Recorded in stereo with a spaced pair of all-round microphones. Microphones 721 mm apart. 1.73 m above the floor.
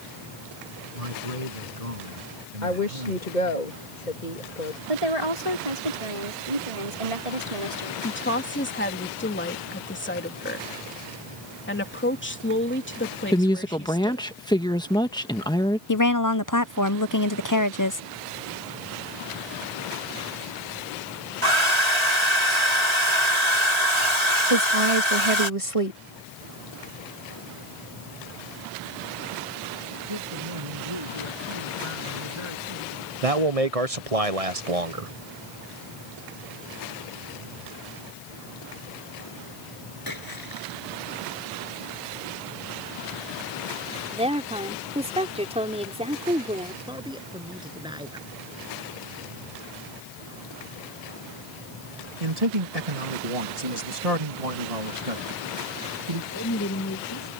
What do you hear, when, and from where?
0.9 s a man speaking: 55° right (ahead or behind)
2.6 s a woman speaking: 85° left
4.9 s a woman speaking: 55° right (ahead or behind)
8.0 s a woman speaking: 15° left (ahead or behind)
13.3 s a woman speaking: 5° left (ahead or behind)
15.9 s a woman speaking: 30° left (ahead or behind)
21.4 s a hair dryer: 60° right (ahead or behind)
24.5 s a woman speaking: 45° right (ahead or behind)
30.1 s a man speaking: 40° right (ahead or behind)
33.2 s a man speaking: 55° right (ahead or behind)
40.1 s a splash: 30° left (ahead or behind)
44.1 s a woman speaking: 10° right (ahead or behind)
46.9 s a man speaking: 5° right (ahead or behind)
52.2 s a man speaking: 55° right (ahead or behind)
56.3 s a woman speaking: 20° left (ahead or behind)